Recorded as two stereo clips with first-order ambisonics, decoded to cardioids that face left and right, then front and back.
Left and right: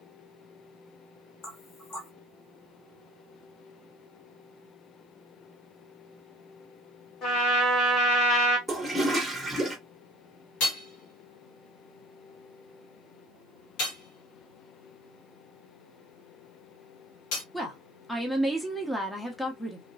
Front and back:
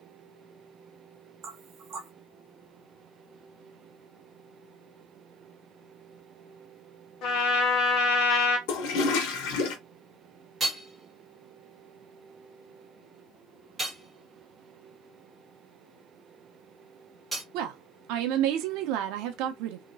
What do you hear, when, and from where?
1.4 s knocking: 140° left, 1.3 m
7.2 s a trumpet: 40° left, 1.6 m
8.7 s a toilet flushing: straight ahead, 1.0 m
10.6 s hammering: 95° left, 1.6 m
17.5 s a woman speaking: 175° left, 0.6 m